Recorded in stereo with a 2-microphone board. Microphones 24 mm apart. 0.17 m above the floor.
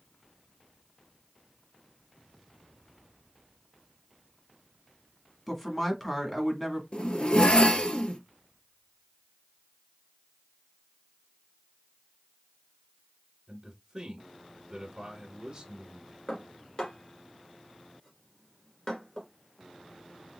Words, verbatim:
But for my part, I would never... And to think that if I had listened to you,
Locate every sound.
5.5 s a woman speaking: 5° left (ahead or behind), 1.6 m
6.9 s a zipper: 50° left (ahead or behind), 0.9 m
13.5 s a man speaking: 30° right (ahead or behind), 1.7 m
16.3 s dishes clattering: 30° left (ahead or behind), 1.8 m